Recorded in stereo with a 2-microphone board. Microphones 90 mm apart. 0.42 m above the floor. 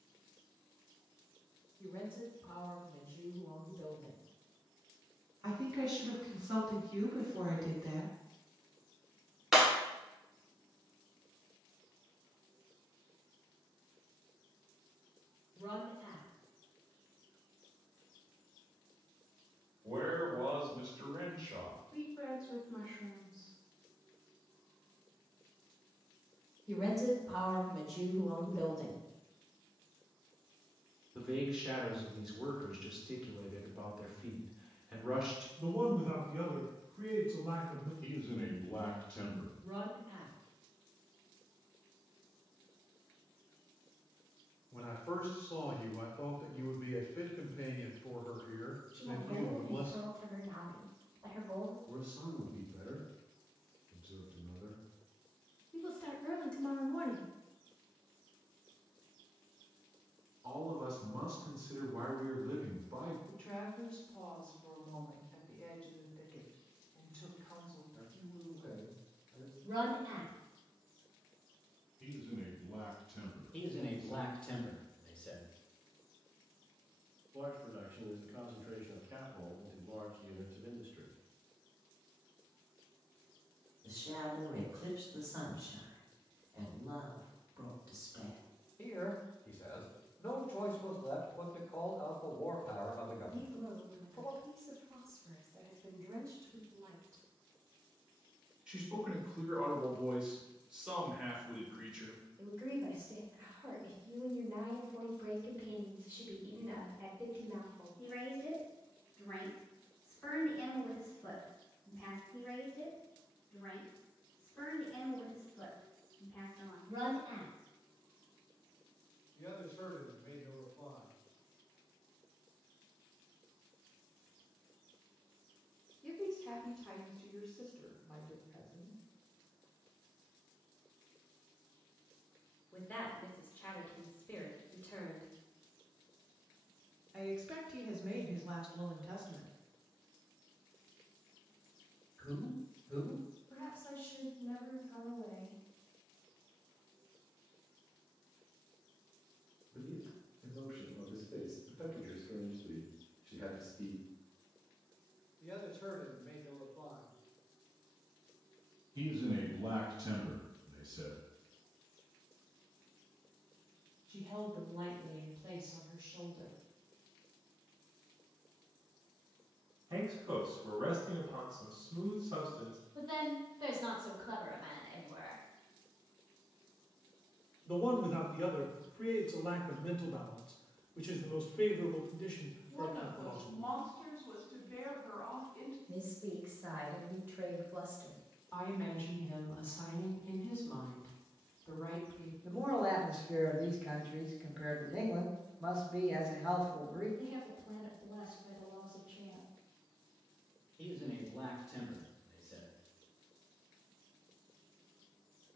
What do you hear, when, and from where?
1.8 s a woman speaking: 25° left (ahead or behind), 1.1 m
5.4 s a woman speaking: 50° right (ahead or behind), 1.9 m
9.5 s breaking glass: 5° right (ahead or behind), 0.9 m
15.6 s a woman speaking: 20° right (ahead or behind), 1.8 m
19.8 s a man speaking: 45° right (ahead or behind), 1.5 m
21.9 s a woman speaking: 5° right (ahead or behind), 1.4 m
26.7 s a woman speaking: centre (ahead or behind), 1.3 m
31.1 s a man speaking: 5° right (ahead or behind), 1.0 m
35.6 s a man speaking: 20° right (ahead or behind), 1.0 m
38.0 s a man speaking: 15° left (ahead or behind), 0.8 m
39.6 s a woman speaking: 30° right (ahead or behind), 1.5 m
44.7 s a man speaking: 25° left (ahead or behind), 0.9 m
48.9 s a woman speaking: 45° right (ahead or behind), 1.6 m
51.9 s a man speaking: 20° right (ahead or behind), 0.9 m
55.7 s a woman speaking: 10° left (ahead or behind), 0.8 m
60.4 s a man speaking: 35° right (ahead or behind), 1.5 m
63.3 s a woman speaking: 15° left (ahead or behind), 1.1 m
67.9 s a man speaking: 10° left (ahead or behind), 1.5 m
69.6 s a woman speaking: 45° right (ahead or behind), 1.2 m
72.0 s a man speaking: 5° right (ahead or behind), 1.2 m
73.5 s a man speaking: 10° left (ahead or behind), 0.8 m
77.3 s a man speaking: 25° right (ahead or behind), 0.8 m
83.8 s a woman speaking: 35° right (ahead or behind), 1.6 m
88.8 s a man speaking: 20° left (ahead or behind), 0.7 m
93.3 s a woman speaking: 35° right (ahead or behind), 1.1 m
98.7 s a man speaking: 10° right (ahead or behind), 1.0 m
102.4 s a woman speaking: 20° right (ahead or behind), 1.6 m
108.0 s a woman speaking: 5° left (ahead or behind), 1.6 m
112.3 s a woman speaking: 15° left (ahead or behind), 1.3 m
116.9 s a woman speaking: 45° right (ahead or behind), 1.9 m
119.3 s a man speaking: 20° left (ahead or behind), 1.0 m
126.0 s a woman speaking: 5° left (ahead or behind), 0.8 m
132.7 s a woman speaking: 20° left (ahead or behind), 0.9 m
137.1 s a woman speaking: 10° right (ahead or behind), 0.8 m
142.2 s a man speaking: 15° left (ahead or behind), 1.0 m
143.5 s a woman speaking: 25° left (ahead or behind), 1.0 m
149.7 s a man speaking: centre (ahead or behind), 1.1 m
155.4 s a man speaking: 5° left (ahead or behind), 0.9 m
158.9 s a man speaking: 50° right (ahead or behind), 2.0 m
164.1 s a woman speaking: 45° right (ahead or behind), 1.0 m
169.9 s a man speaking: 50° right (ahead or behind), 1.8 m
172.9 s a woman speaking: 50° right (ahead or behind), 1.2 m
177.7 s a man speaking: 10° left (ahead or behind), 0.8 m
182.7 s a woman speaking: 20° left (ahead or behind), 1.4 m
185.9 s a woman speaking: 25° right (ahead or behind), 1.1 m
188.5 s a woman speaking: 20° left (ahead or behind), 1.0 m
192.4 s a man speaking: 10° right (ahead or behind), 0.9 m
197.2 s a woman speaking: 15° right (ahead or behind), 1.4 m
200.8 s a man speaking: 5° right (ahead or behind), 1.1 m